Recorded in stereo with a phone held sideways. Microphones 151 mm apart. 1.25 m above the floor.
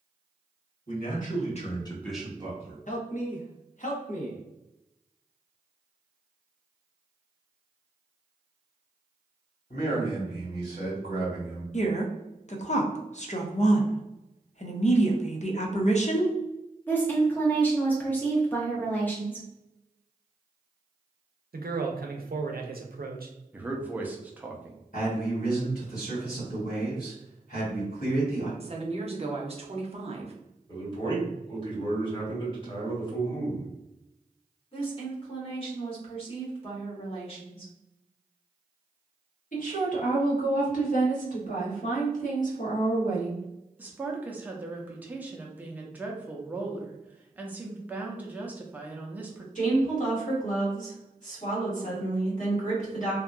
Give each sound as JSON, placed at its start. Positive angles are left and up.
{"t": 0.9, "sound": "a man speaking", "side_deg": 65, "distance_m": 1.3}
{"t": 2.9, "sound": "a man speaking", "side_deg": 55, "distance_m": 0.9}
{"t": 9.7, "sound": "a man speaking", "side_deg": 80, "distance_m": 1.8}
{"t": 11.7, "sound": "a woman speaking", "side_deg": 50, "distance_m": 0.5}
{"t": 16.9, "sound": "a woman speaking", "side_deg": 15, "distance_m": 0.6}
{"t": 21.5, "sound": "a man speaking", "side_deg": -85, "distance_m": 0.5}
{"t": 23.5, "sound": "a man speaking", "side_deg": -10, "distance_m": 0.5}
{"t": 24.9, "sound": "a man speaking", "side_deg": 85, "distance_m": 1.9}
{"t": 28.6, "sound": "a woman speaking", "side_deg": -45, "distance_m": 0.6}
{"t": 30.7, "sound": "a man speaking", "side_deg": 35, "distance_m": 1.7}
{"t": 34.7, "sound": "a woman speaking", "side_deg": 40, "distance_m": 1.2}
{"t": 39.5, "sound": "a woman speaking", "side_deg": 60, "distance_m": 1.2}
{"t": 43.8, "sound": "a woman speaking", "side_deg": -10, "distance_m": 0.6}
{"t": 49.5, "sound": "a woman speaking", "side_deg": 60, "distance_m": 1.6}